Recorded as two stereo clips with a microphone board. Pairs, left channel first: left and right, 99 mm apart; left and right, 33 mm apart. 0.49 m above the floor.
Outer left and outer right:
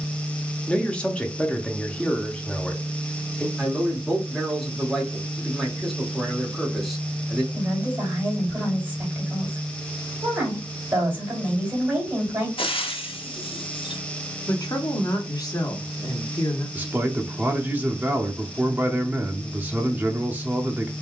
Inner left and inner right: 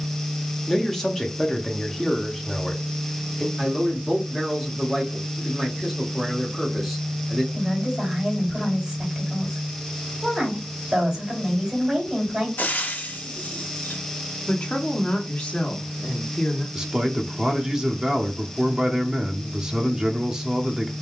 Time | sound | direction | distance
0.7 | a man speaking | 10° left (ahead or behind) | 0.7 m
3.6 | a man speaking | centre (ahead or behind) | 1.6 m
7.5 | a woman speaking | 20° right (ahead or behind) | 2 m
12.6 | frying | 60° left (ahead or behind) | 0.7 m
14.5 | a woman speaking | 40° left (ahead or behind) | 1.0 m
16.8 | a man speaking | 15° right (ahead or behind) | 0.7 m